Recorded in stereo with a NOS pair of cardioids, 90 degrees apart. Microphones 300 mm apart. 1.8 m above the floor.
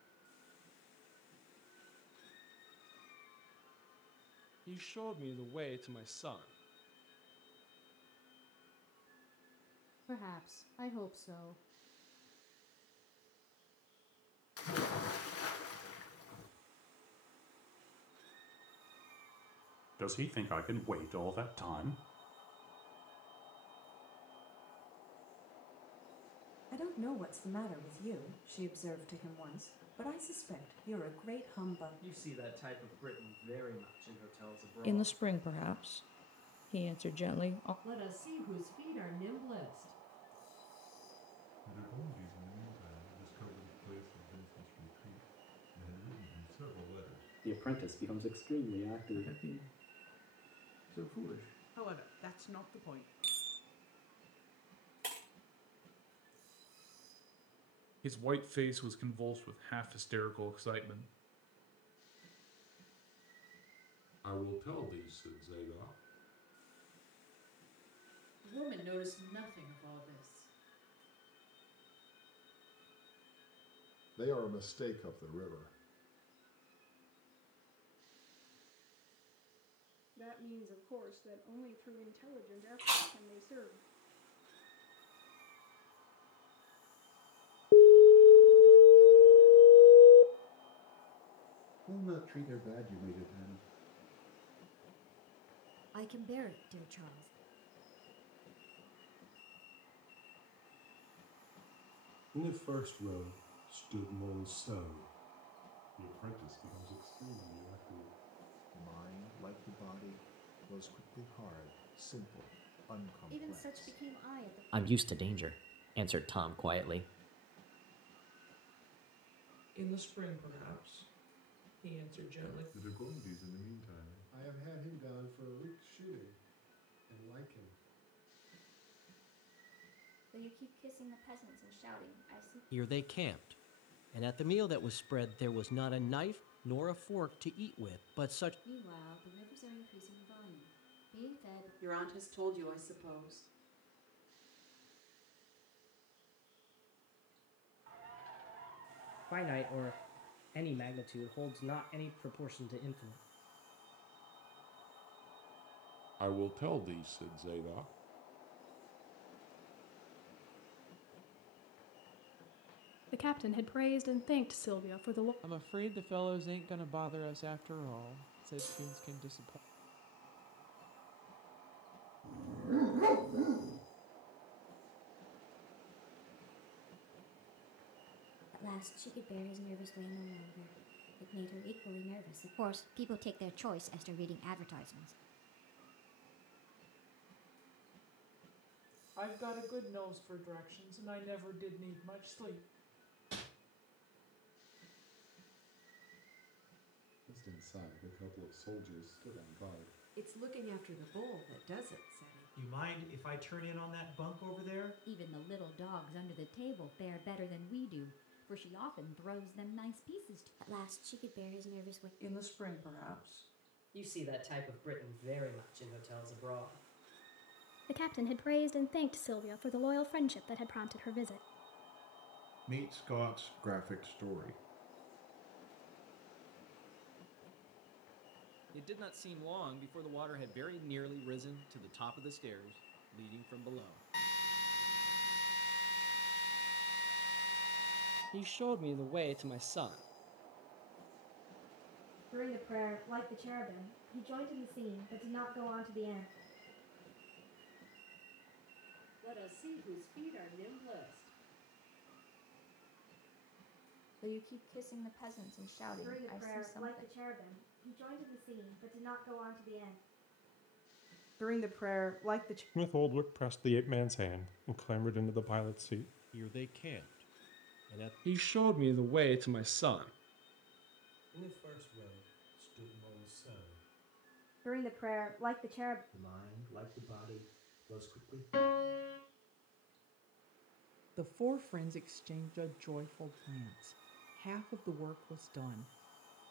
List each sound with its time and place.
4.7 s a man speaking: straight ahead, 0.9 m
10.1 s a woman speaking: 10° left, 0.8 m
14.6 s a splash: 50° left, 1.7 m
20.0 s a man speaking: 10° right, 1.6 m
26.7 s a woman speaking: 10° left, 3 m
32.0 s a man speaking: 5° right, 2.5 m
34.8 s a woman speaking: 20° left, 0.7 m
37.8 s a woman speaking: 45° right, 3 m
41.6 s a man speaking: 40° right, 6 m
47.4 s a man speaking: 5° left, 3.5 m
49.1 s a man speaking: 10° left, 2.5 m
51.8 s a woman speaking: 55° left, 1.5 m
53.2 s a chime: 30° right, 0.9 m
55.0 s breaking glass: 30° right, 5 m
58.0 s a man speaking: 45° right, 1.2 m
64.2 s a man speaking: 40° left, 4.5 m
68.4 s a woman speaking: 40° right, 5 m
74.2 s a man speaking: 15° left, 2 m
80.2 s a woman speaking: 10° right, 3.5 m
82.8 s chewing: 20° right, 3.5 m
87.7 s an alarm: 50° left, 0.7 m
91.9 s a man speaking: 10° right, 2 m
95.9 s a woman speaking: 40° right, 1.3 m
102.3 s a man speaking: 15° right, 3.5 m
106.0 s a man speaking: 65° right, 4.5 m
108.7 s a man speaking: 15° left, 1.9 m
113.3 s a woman speaking: 30° right, 1.3 m
114.7 s a man speaking: 15° right, 0.7 m
119.8 s a woman speaking: 30° right, 5 m
122.7 s a man speaking: 45° left, 3.5 m
124.3 s a man speaking: 65° right, 3.5 m
130.3 s a woman speaking: 35° right, 4.5 m
132.7 s a man speaking: 55° left, 0.5 m
138.7 s a woman speaking: 60° left, 2.5 m
141.8 s a woman speaking: 45° right, 5 m
147.9 s a bird: 45° right, 2.5 m
149.3 s a man speaking: 35° left, 0.8 m
156.2 s a man speaking: 25° right, 0.9 m
163.1 s a woman speaking: 55° left, 1.0 m
165.4 s a woman speaking: 20° right, 0.6 m
168.6 s a chime: 50° right, 3 m
172.2 s a dog barking: 50° right, 5.5 m
178.5 s a woman speaking: 30° left, 2.0 m
182.6 s a woman speaking: 65° right, 0.6 m
189.2 s a woman speaking: 10° right, 4 m
193.3 s crumpling: 50° right, 4.5 m
197.3 s a man speaking: 45° right, 4 m
200.2 s a woman speaking: 45° right, 1.9 m
202.6 s a man speaking: 55° left, 3 m
205.1 s a woman speaking: 45° left, 0.9 m
210.6 s a woman speaking: 55° right, 1.1 m
212.2 s a woman speaking: 10° left, 3.5 m
213.9 s a man speaking: 25° right, 4.5 m
217.9 s a woman speaking: 35° left, 0.9 m
222.7 s a man speaking: 35° right, 1.7 m
228.7 s a man speaking: 55° right, 0.8 m
234.1 s a drill: 40° left, 2.5 m
238.3 s a man speaking: 25° right, 0.6 m
242.3 s a woman speaking: 25° right, 2.5 m
249.2 s a woman speaking: 35° right, 5 m
254.2 s a woman speaking: 10° left, 1.8 m
256.0 s a woman speaking: 55° right, 2.0 m
261.4 s a woman speaking: straight ahead, 0.9 m
262.8 s a man speaking: 25° left, 0.7 m
266.3 s a man speaking: 30° left, 0.7 m
268.2 s a man speaking: 40° right, 0.7 m
271.3 s a man speaking: 35° right, 5 m
274.6 s a woman speaking: 5° right, 1.1 m
276.1 s a man speaking: 35° right, 5 m
278.5 s a piano: 45° left, 4 m
281.2 s a woman speaking: 30° right, 0.8 m